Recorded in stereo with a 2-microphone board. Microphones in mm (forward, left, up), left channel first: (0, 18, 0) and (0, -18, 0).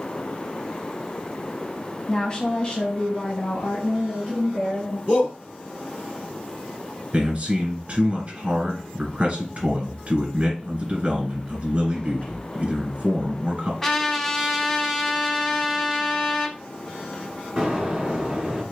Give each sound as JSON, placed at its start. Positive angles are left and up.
{"t": 2.1, "sound": "a woman speaking", "side_deg": 25, "distance_m": 1.0}
{"t": 5.1, "sound": "a shout", "side_deg": -15, "distance_m": 2.5}
{"t": 7.1, "sound": "a man speaking", "side_deg": -35, "distance_m": 2.0}
{"t": 13.8, "sound": "a trumpet", "side_deg": 15, "distance_m": 0.9}
{"t": 17.6, "sound": "an explosion", "side_deg": -15, "distance_m": 1.6}